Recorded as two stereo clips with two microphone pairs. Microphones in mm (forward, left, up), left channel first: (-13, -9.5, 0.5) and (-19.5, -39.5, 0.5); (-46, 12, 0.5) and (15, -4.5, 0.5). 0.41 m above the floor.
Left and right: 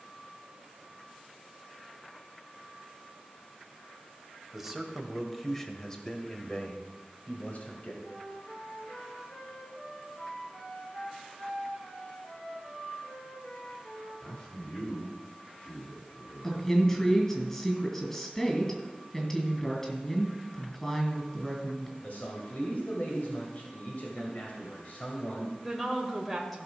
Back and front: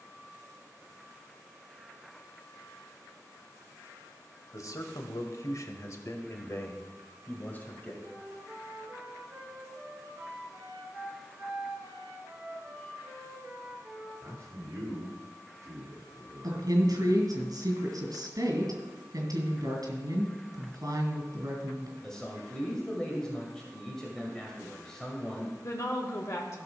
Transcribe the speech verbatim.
The circumlocution has been in vain. You must have guessed. Of intrigues and secrets of state, continued D'Artagnan, complying with the Reverend. The song pleased the ladies much, and each of them afterwards sung one. Then I'll go back to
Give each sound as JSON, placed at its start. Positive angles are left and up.
{"t": 4.5, "sound": "a man speaking", "azimuth_deg": 180, "distance_m": 1.7}
{"t": 8.0, "sound": "a flute", "azimuth_deg": 50, "distance_m": 6.0}
{"t": 14.2, "sound": "a man speaking", "azimuth_deg": 30, "distance_m": 6.0}
{"t": 16.4, "sound": "a woman speaking", "azimuth_deg": 0, "distance_m": 3.0}
{"t": 22.0, "sound": "a man speaking", "azimuth_deg": 85, "distance_m": 2.0}
{"t": 25.6, "sound": "a woman speaking", "azimuth_deg": 165, "distance_m": 1.8}